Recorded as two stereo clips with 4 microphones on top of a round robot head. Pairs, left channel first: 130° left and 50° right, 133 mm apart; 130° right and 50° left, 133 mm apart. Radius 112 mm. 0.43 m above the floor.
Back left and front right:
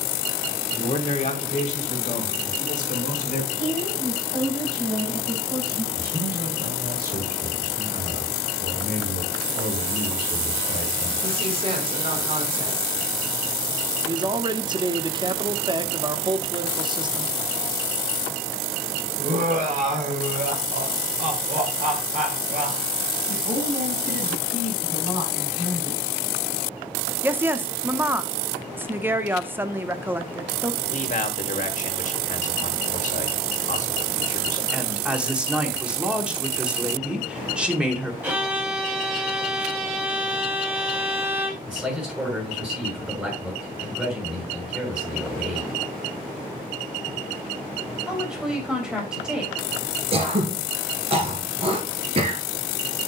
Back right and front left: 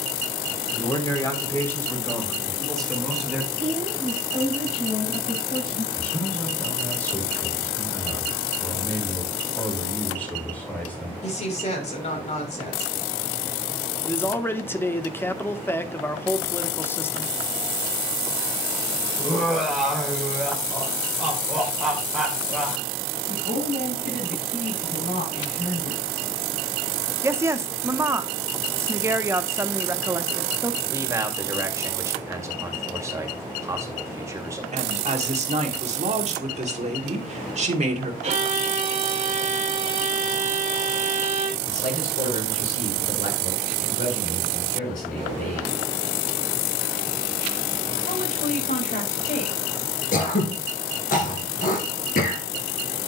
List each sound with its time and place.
0.8 s a man speaking: 170° left, 3 m; by 3.5 s 140° left, 3.5 m
3.6 s a woman speaking: 115° right, 6.5 m
6.0 s a man speaking: 50° right, 4 m
11.2 s a woman speaking: 95° right, 3 m
14.1 s a man speaking: 70° right, 1.0 m
19.2 s laughter: 40° right, 3.5 m
23.3 s a woman speaking: 120° right, 5.5 m
27.2 s a woman speaking: 5° left, 0.9 m
30.9 s a man speaking: 120° left, 1.9 m
34.7 s a woman speaking: 30° left, 2 m
38.2 s a violin: 25° left, 3 m
41.7 s a man speaking: 135° right, 6 m
48.1 s a woman speaking: 135° right, 3.5 m
50.1 s throat clearing: 100° right, 1.9 m